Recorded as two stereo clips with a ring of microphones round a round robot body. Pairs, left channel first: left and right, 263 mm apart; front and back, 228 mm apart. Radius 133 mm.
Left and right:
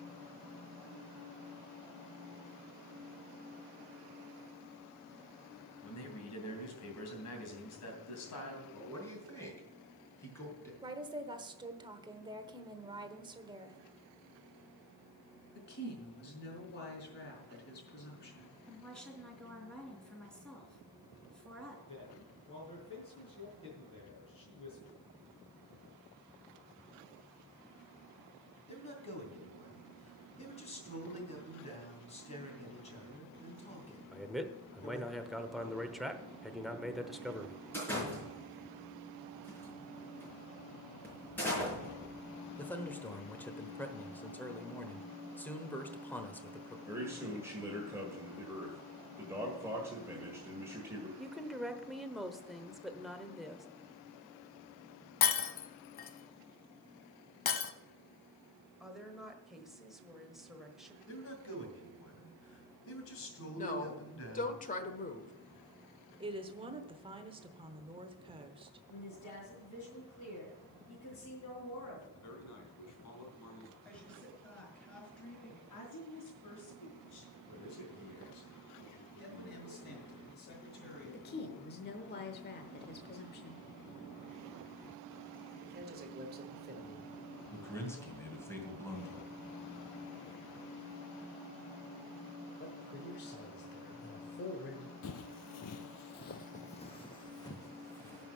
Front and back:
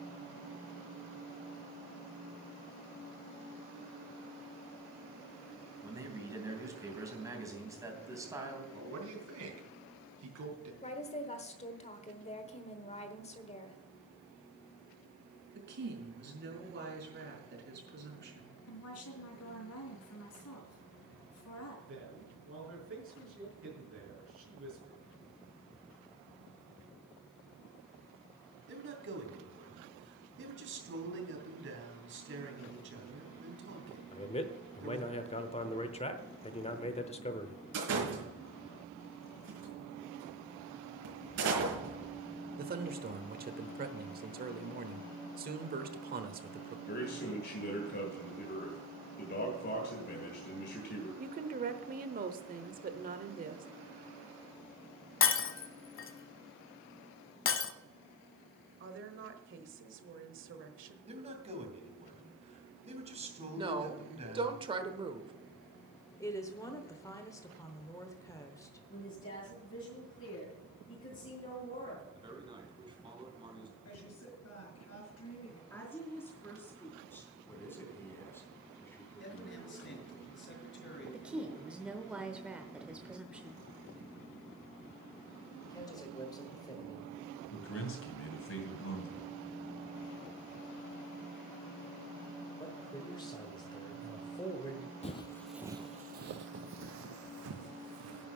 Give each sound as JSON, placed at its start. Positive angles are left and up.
{"t": 5.8, "sound": "a man speaking", "azimuth_deg": 105, "distance_m": 3.5}
{"t": 8.7, "sound": "a man speaking", "azimuth_deg": 170, "distance_m": 4.0}
{"t": 10.8, "sound": "a woman speaking", "azimuth_deg": -30, "distance_m": 1.1}
{"t": 15.6, "sound": "a woman speaking", "azimuth_deg": 140, "distance_m": 4.5}
{"t": 18.7, "sound": "a woman speaking", "azimuth_deg": 5, "distance_m": 3.5}
{"t": 21.9, "sound": "a man speaking", "azimuth_deg": 160, "distance_m": 4.5}
{"t": 28.7, "sound": "a man speaking", "azimuth_deg": 155, "distance_m": 3.5}
{"t": 34.1, "sound": "a man speaking", "azimuth_deg": 0, "distance_m": 0.8}
{"t": 37.7, "sound": "a door slam", "azimuth_deg": 170, "distance_m": 5.0}
{"t": 42.6, "sound": "a man speaking", "azimuth_deg": 170, "distance_m": 1.1}
{"t": 46.9, "sound": "a man speaking", "azimuth_deg": -15, "distance_m": 1.9}
{"t": 51.2, "sound": "a woman speaking", "azimuth_deg": 180, "distance_m": 1.0}
{"t": 55.2, "sound": "breaking glass", "azimuth_deg": 30, "distance_m": 0.9}
{"t": 58.8, "sound": "a woman speaking", "azimuth_deg": 180, "distance_m": 1.2}
{"t": 61.1, "sound": "a man speaking", "azimuth_deg": 120, "distance_m": 3.0}
{"t": 63.6, "sound": "a woman speaking", "azimuth_deg": 125, "distance_m": 1.3}
{"t": 66.2, "sound": "a woman speaking", "azimuth_deg": -55, "distance_m": 0.9}
{"t": 68.9, "sound": "a woman speaking", "azimuth_deg": 55, "distance_m": 3.5}
{"t": 72.1, "sound": "a man speaking", "azimuth_deg": 110, "distance_m": 3.5}
{"t": 73.8, "sound": "a woman speaking", "azimuth_deg": 5, "distance_m": 4.5}
{"t": 75.7, "sound": "a woman speaking", "azimuth_deg": 80, "distance_m": 3.5}
{"t": 77.5, "sound": "a man speaking", "azimuth_deg": 80, "distance_m": 4.0}
{"t": 79.2, "sound": "a man speaking", "azimuth_deg": 35, "distance_m": 5.5}
{"t": 81.1, "sound": "a woman speaking", "azimuth_deg": 100, "distance_m": 0.9}
{"t": 85.6, "sound": "a man speaking", "azimuth_deg": -65, "distance_m": 1.7}
{"t": 87.5, "sound": "a man speaking", "azimuth_deg": 10, "distance_m": 2.5}
{"t": 92.6, "sound": "a man speaking", "azimuth_deg": 60, "distance_m": 1.5}
{"t": 95.0, "sound": "footsteps", "azimuth_deg": 60, "distance_m": 0.6}